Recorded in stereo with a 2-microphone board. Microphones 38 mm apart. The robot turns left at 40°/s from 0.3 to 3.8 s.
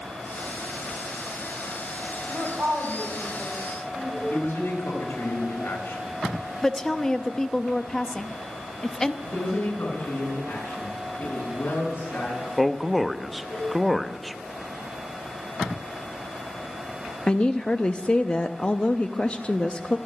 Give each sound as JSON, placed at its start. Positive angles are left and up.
{"t": 2.3, "sound": "a woman speaking", "azimuth_deg": -100, "distance_m": 5.5}
{"t": 4.2, "sound": "a man speaking", "side_deg": 75, "distance_m": 4.5}
{"t": 6.6, "sound": "a woman speaking", "side_deg": 15, "distance_m": 0.8}
{"t": 9.2, "sound": "a man speaking", "side_deg": 70, "distance_m": 7.0}
{"t": 12.6, "sound": "a man speaking", "side_deg": -5, "distance_m": 0.6}
{"t": 17.3, "sound": "a woman speaking", "side_deg": 30, "distance_m": 0.5}